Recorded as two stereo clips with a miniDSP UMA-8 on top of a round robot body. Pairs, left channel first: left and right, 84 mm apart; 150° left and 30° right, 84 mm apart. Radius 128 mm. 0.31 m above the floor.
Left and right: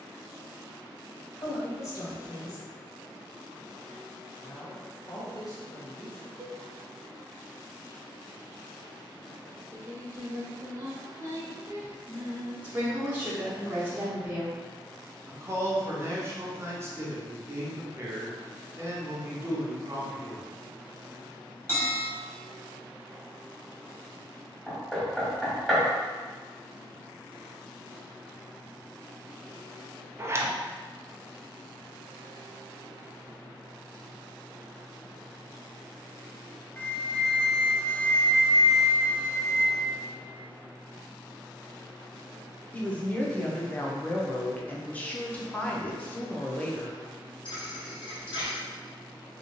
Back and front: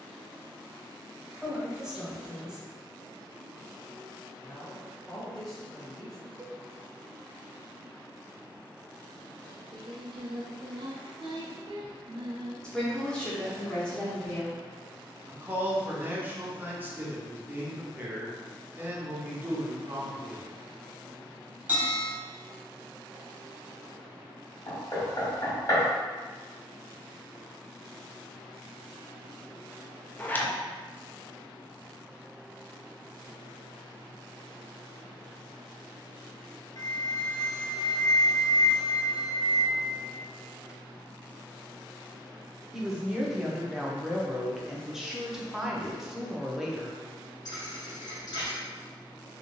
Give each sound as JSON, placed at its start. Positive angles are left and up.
{"t": 1.4, "sound": "a woman speaking", "azimuth_deg": 50, "distance_m": 1.8}
{"t": 4.4, "sound": "a man speaking", "azimuth_deg": 65, "distance_m": 1.7}
{"t": 6.4, "sound": "a cowbell", "azimuth_deg": -80, "distance_m": 0.6}
{"t": 9.4, "sound": "singing", "azimuth_deg": -40, "distance_m": 0.8}
{"t": 12.6, "sound": "a woman speaking", "azimuth_deg": -140, "distance_m": 1.4}
{"t": 15.3, "sound": "a man speaking", "azimuth_deg": -75, "distance_m": 1.1}
{"t": 21.7, "sound": "a bell", "azimuth_deg": 35, "distance_m": 2.0}
{"t": 24.7, "sound": "knocking", "azimuth_deg": 180, "distance_m": 1.8}
{"t": 30.2, "sound": "a zipper", "azimuth_deg": -145, "distance_m": 0.5}
{"t": 36.8, "sound": "a flute", "azimuth_deg": 155, "distance_m": 0.7}
{"t": 42.7, "sound": "a woman speaking", "azimuth_deg": 50, "distance_m": 0.9}
{"t": 47.5, "sound": "a thud", "azimuth_deg": 110, "distance_m": 1.2}